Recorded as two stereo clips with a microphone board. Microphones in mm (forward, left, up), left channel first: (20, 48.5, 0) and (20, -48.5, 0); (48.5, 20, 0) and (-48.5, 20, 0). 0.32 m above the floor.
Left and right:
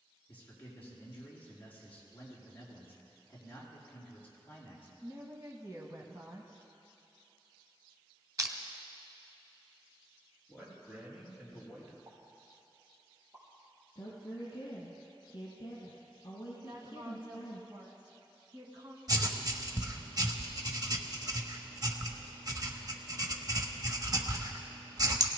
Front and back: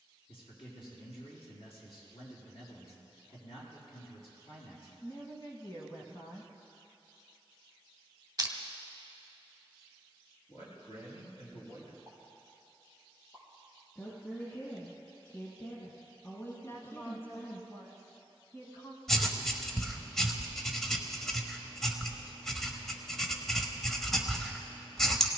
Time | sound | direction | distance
0.3 | a man speaking | 20° left | 5 m
5.0 | a woman speaking | 40° right | 1.9 m
8.4 | crushing | 135° right | 1.4 m
10.5 | a man speaking | straight ahead | 5.5 m
12.1 | a pop | 45° right | 5 m
13.9 | a woman speaking | 60° left | 4 m
16.6 | a woman speaking | 55° right | 2.5 m
19.1 | writing | 85° right | 1.1 m